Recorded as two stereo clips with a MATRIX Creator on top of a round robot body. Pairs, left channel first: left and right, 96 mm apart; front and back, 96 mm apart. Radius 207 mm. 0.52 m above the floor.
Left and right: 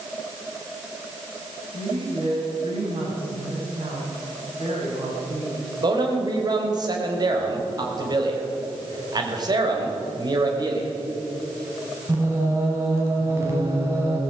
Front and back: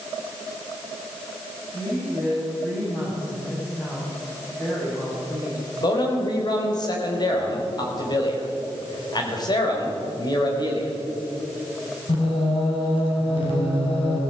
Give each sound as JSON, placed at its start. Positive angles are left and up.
{"t": 1.7, "sound": "a woman speaking", "azimuth_deg": -70, "distance_m": 5.0}
{"t": 5.8, "sound": "a man speaking", "azimuth_deg": -45, "distance_m": 4.0}
{"t": 12.1, "sound": "singing", "azimuth_deg": -25, "distance_m": 5.5}